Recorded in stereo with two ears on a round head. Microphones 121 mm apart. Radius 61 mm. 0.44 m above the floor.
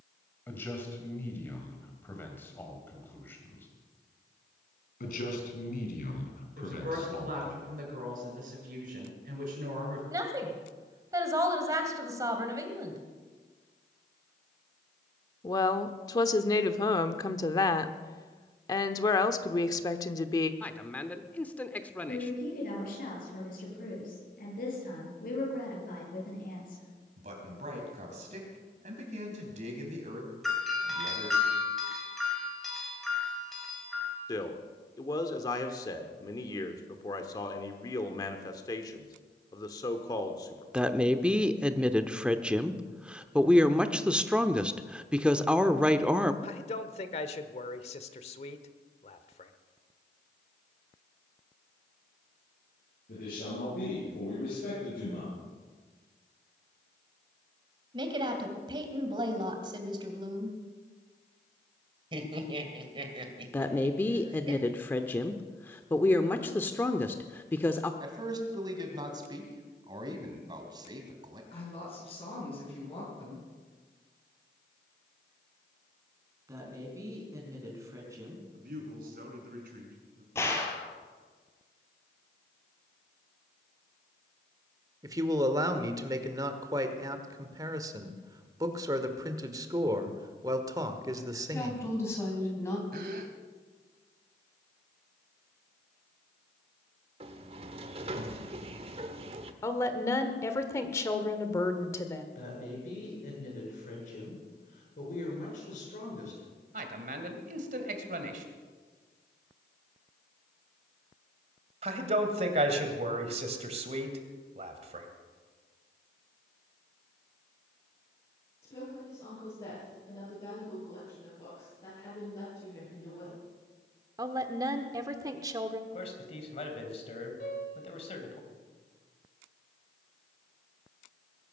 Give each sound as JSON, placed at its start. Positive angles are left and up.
{"t": 0.5, "sound": "a man speaking", "side_deg": 15, "distance_m": 3.0}
{"t": 5.0, "sound": "a man speaking", "side_deg": 65, "distance_m": 4.0}
{"t": 6.6, "sound": "a woman speaking", "side_deg": -65, "distance_m": 7.0}
{"t": 10.1, "sound": "a woman speaking", "side_deg": -25, "distance_m": 2.5}
{"t": 15.4, "sound": "a woman speaking", "side_deg": 25, "distance_m": 0.9}
{"t": 20.6, "sound": "a man speaking", "side_deg": 10, "distance_m": 1.0}
{"t": 22.1, "sound": "a woman speaking", "side_deg": 70, "distance_m": 9.0}
{"t": 27.2, "sound": "a man speaking", "side_deg": -55, "distance_m": 4.0}
{"t": 30.4, "sound": "a doorbell", "side_deg": 0, "distance_m": 3.0}
{"t": 34.3, "sound": "a man speaking", "side_deg": 30, "distance_m": 1.2}
{"t": 40.7, "sound": "a woman speaking", "side_deg": -10, "distance_m": 0.8}
{"t": 46.4, "sound": "a man speaking", "side_deg": 50, "distance_m": 1.2}
{"t": 53.1, "sound": "a man speaking", "side_deg": 75, "distance_m": 9.5}
{"t": 57.9, "sound": "a woman speaking", "side_deg": -35, "distance_m": 2.5}
{"t": 62.1, "sound": "laughter", "side_deg": -40, "distance_m": 2.5}
{"t": 63.5, "sound": "a woman speaking", "side_deg": 15, "distance_m": 0.8}
{"t": 68.0, "sound": "a man speaking", "side_deg": -30, "distance_m": 3.0}
{"t": 71.5, "sound": "a woman speaking", "side_deg": 45, "distance_m": 6.5}
{"t": 76.5, "sound": "a woman speaking", "side_deg": -25, "distance_m": 4.5}
{"t": 78.5, "sound": "a man speaking", "side_deg": -75, "distance_m": 5.5}
{"t": 80.3, "sound": "a gunshot", "side_deg": 20, "distance_m": 2.5}
{"t": 85.0, "sound": "a man speaking", "side_deg": -25, "distance_m": 1.4}
{"t": 91.5, "sound": "a woman speaking", "side_deg": 20, "distance_m": 3.5}
{"t": 92.9, "sound": "a gasp", "side_deg": -70, "distance_m": 1.9}
{"t": 97.2, "sound": "a sliding door", "side_deg": -45, "distance_m": 1.0}
{"t": 99.6, "sound": "a woman speaking", "side_deg": 20, "distance_m": 1.6}
{"t": 102.3, "sound": "a woman speaking", "side_deg": 65, "distance_m": 7.0}
{"t": 106.7, "sound": "a man speaking", "side_deg": -65, "distance_m": 2.5}
{"t": 111.8, "sound": "a man speaking", "side_deg": -50, "distance_m": 2.0}
{"t": 118.6, "sound": "a woman speaking", "side_deg": 40, "distance_m": 8.0}
{"t": 124.2, "sound": "a woman speaking", "side_deg": -25, "distance_m": 1.2}
{"t": 125.9, "sound": "a man speaking", "side_deg": 45, "distance_m": 3.0}
{"t": 127.4, "sound": "a piano", "side_deg": 65, "distance_m": 9.0}